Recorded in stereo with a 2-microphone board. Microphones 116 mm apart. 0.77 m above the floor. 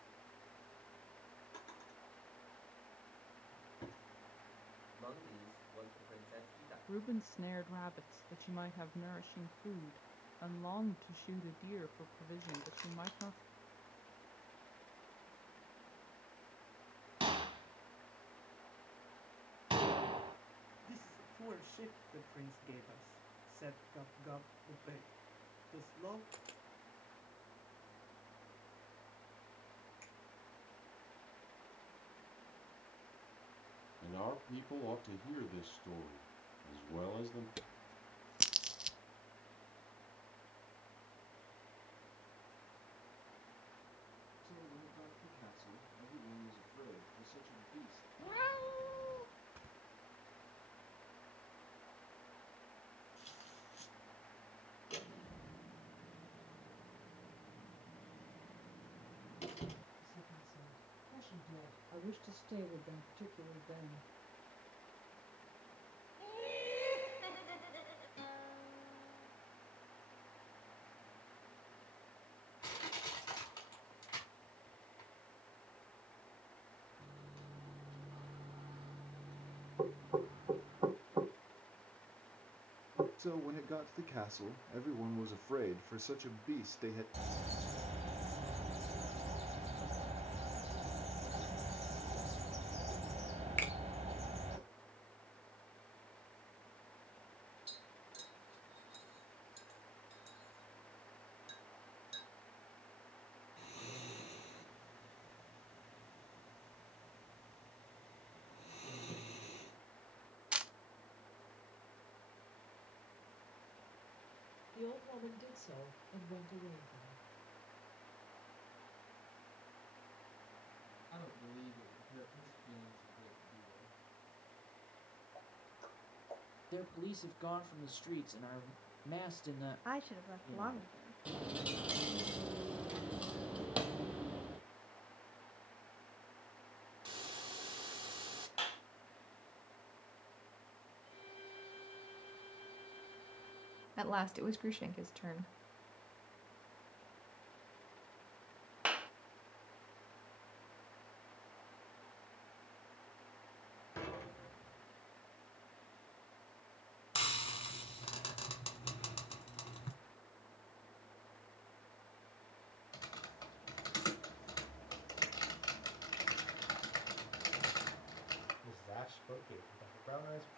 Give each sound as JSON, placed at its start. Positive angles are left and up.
{"t": 1.5, "sound": "a drawer", "side_deg": 40, "distance_m": 6.0}
{"t": 4.9, "sound": "a man speaking", "side_deg": -20, "distance_m": 3.0}
{"t": 6.9, "sound": "a woman speaking", "side_deg": 25, "distance_m": 0.5}
{"t": 12.4, "sound": "crushing", "side_deg": 30, "distance_m": 1.0}
{"t": 17.2, "sound": "a gunshot", "side_deg": -50, "distance_m": 1.4}
{"t": 20.9, "sound": "a man speaking", "side_deg": -25, "distance_m": 2.0}
{"t": 26.3, "sound": "a camera shutter", "side_deg": -50, "distance_m": 1.1}
{"t": 30.0, "sound": "a finger snap", "side_deg": 60, "distance_m": 5.5}
{"t": 34.0, "sound": "a man speaking", "side_deg": 55, "distance_m": 1.3}
{"t": 37.6, "sound": "a crack", "side_deg": -5, "distance_m": 0.5}
{"t": 44.4, "sound": "a man speaking", "side_deg": 50, "distance_m": 6.5}
{"t": 48.2, "sound": "a cat meowing", "side_deg": 45, "distance_m": 0.6}
{"t": 49.6, "sound": "snoring", "side_deg": -15, "distance_m": 3.5}
{"t": 53.2, "sound": "tearing paper", "side_deg": 80, "distance_m": 3.5}
{"t": 54.9, "sound": "a door slam", "side_deg": 75, "distance_m": 4.5}
{"t": 60.0, "sound": "a woman speaking", "side_deg": 35, "distance_m": 6.0}
{"t": 61.9, "sound": "a woman speaking", "side_deg": -55, "distance_m": 1.0}
{"t": 66.2, "sound": "laughter", "side_deg": 15, "distance_m": 1.0}
{"t": 68.2, "sound": "a guitar", "side_deg": 75, "distance_m": 2.5}
{"t": 72.6, "sound": "crushing", "side_deg": 40, "distance_m": 5.5}
{"t": 77.0, "sound": "a microwave", "side_deg": -50, "distance_m": 2.0}
{"t": 79.8, "sound": "knocking", "side_deg": -40, "distance_m": 0.6}
{"t": 83.2, "sound": "a man speaking", "side_deg": -25, "distance_m": 1.3}
{"t": 87.1, "sound": "a bird", "side_deg": -70, "distance_m": 3.5}
{"t": 93.6, "sound": "a finger snap", "side_deg": 20, "distance_m": 2.0}
{"t": 97.7, "sound": "tapping", "side_deg": -65, "distance_m": 1.8}
{"t": 103.6, "sound": "snoring", "side_deg": 75, "distance_m": 4.5}
{"t": 110.5, "sound": "a camera shutter", "side_deg": -10, "distance_m": 0.6}
{"t": 114.8, "sound": "a woman speaking", "side_deg": 75, "distance_m": 2.5}
{"t": 121.1, "sound": "a man speaking", "side_deg": 80, "distance_m": 5.5}
{"t": 125.3, "sound": "ticking", "side_deg": 35, "distance_m": 5.5}
{"t": 126.7, "sound": "a man speaking", "side_deg": 40, "distance_m": 1.2}
{"t": 129.8, "sound": "a woman speaking", "side_deg": -15, "distance_m": 1.0}
{"t": 131.2, "sound": "a dropped coin", "side_deg": -10, "distance_m": 1.5}
{"t": 137.1, "sound": "a hiss", "side_deg": -45, "distance_m": 1.4}
{"t": 138.6, "sound": "a clap", "side_deg": 60, "distance_m": 4.0}
{"t": 141.1, "sound": "a violin", "side_deg": 65, "distance_m": 1.7}
{"t": 144.0, "sound": "a woman speaking", "side_deg": -10, "distance_m": 1.2}
{"t": 148.8, "sound": "a clap", "side_deg": -10, "distance_m": 0.6}
{"t": 154.0, "sound": "dishes clattering", "side_deg": 25, "distance_m": 2.5}
{"t": 157.2, "sound": "frying", "side_deg": 60, "distance_m": 1.4}
{"t": 162.9, "sound": "typing on a keyboard", "side_deg": 35, "distance_m": 1.8}
{"t": 168.6, "sound": "a man speaking", "side_deg": 45, "distance_m": 3.5}